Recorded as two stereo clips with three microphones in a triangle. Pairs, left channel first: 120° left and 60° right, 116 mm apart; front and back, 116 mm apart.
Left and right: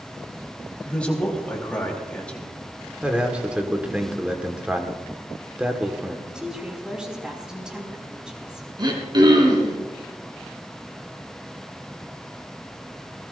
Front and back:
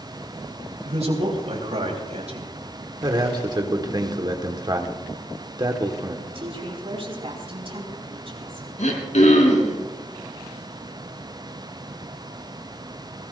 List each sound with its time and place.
0.8 s a man speaking: 160° right, 4.5 m
3.0 s a man speaking: 140° right, 1.8 m
6.3 s a woman speaking: 145° right, 4.5 m
8.8 s throat clearing: 10° right, 3 m